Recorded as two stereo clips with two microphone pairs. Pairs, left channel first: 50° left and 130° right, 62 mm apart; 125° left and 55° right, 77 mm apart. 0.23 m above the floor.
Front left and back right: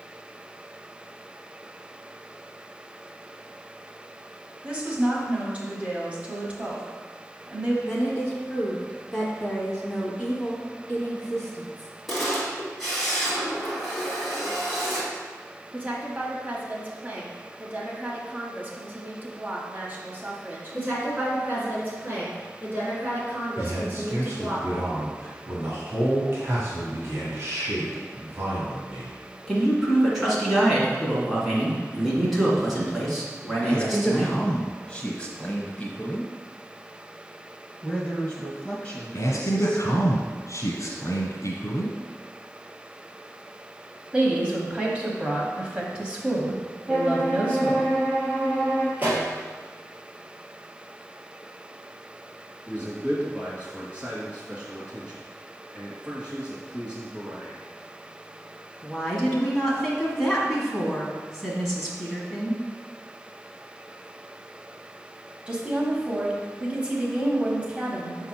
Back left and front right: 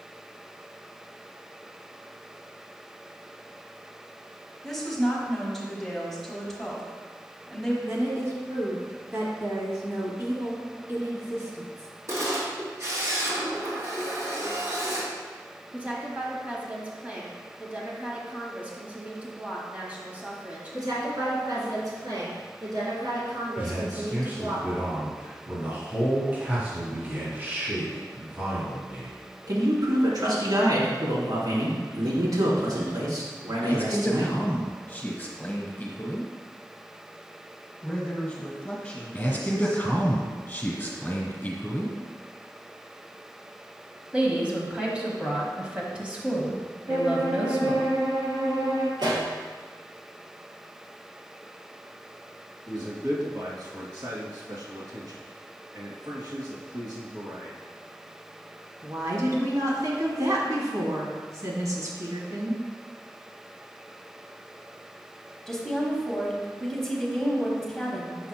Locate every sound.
4.6 s a woman speaking: 155° right, 1.3 m
7.8 s a woman speaking: 25° right, 1.5 m
12.1 s a camera shutter: 40° right, 1.7 m
15.7 s a woman speaking: 110° right, 1.4 m
20.7 s a woman speaking: 75° right, 2.5 m
23.6 s a man speaking: 115° right, 1.8 m
29.5 s a man speaking: 40° right, 1.9 m
33.6 s a man speaking: 100° left, 1.0 m
37.8 s a man speaking: 95° left, 1.4 m
39.1 s a man speaking: 55° left, 1.8 m
44.1 s a woman speaking: 95° right, 1.1 m
46.9 s a violin: 60° right, 3 m
49.0 s a pop: 70° right, 1.7 m
52.7 s a man speaking: 60° right, 2.5 m
58.8 s a woman speaking: 35° right, 1.7 m
65.5 s a woman speaking: 160° right, 1.0 m